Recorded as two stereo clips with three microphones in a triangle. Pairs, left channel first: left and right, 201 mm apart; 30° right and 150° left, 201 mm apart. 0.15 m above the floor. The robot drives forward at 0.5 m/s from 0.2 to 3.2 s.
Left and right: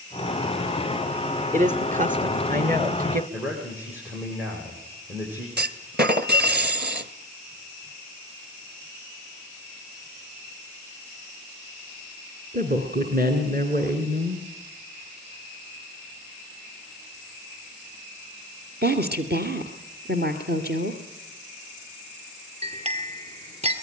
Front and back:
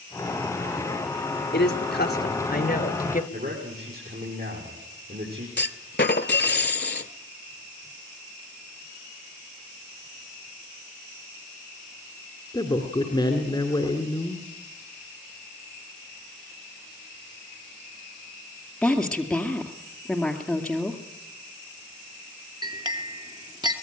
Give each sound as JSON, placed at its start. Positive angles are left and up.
{"t": 1.5, "sound": "a woman speaking", "azimuth_deg": -45, "distance_m": 2.5}
{"t": 3.3, "sound": "a man speaking", "azimuth_deg": -170, "distance_m": 6.5}
{"t": 5.6, "sound": "a clunk", "azimuth_deg": -55, "distance_m": 1.1}
{"t": 12.5, "sound": "a woman speaking", "azimuth_deg": -95, "distance_m": 2.5}
{"t": 18.8, "sound": "a woman speaking", "azimuth_deg": -115, "distance_m": 2.5}
{"t": 22.6, "sound": "a clink", "azimuth_deg": -140, "distance_m": 2.0}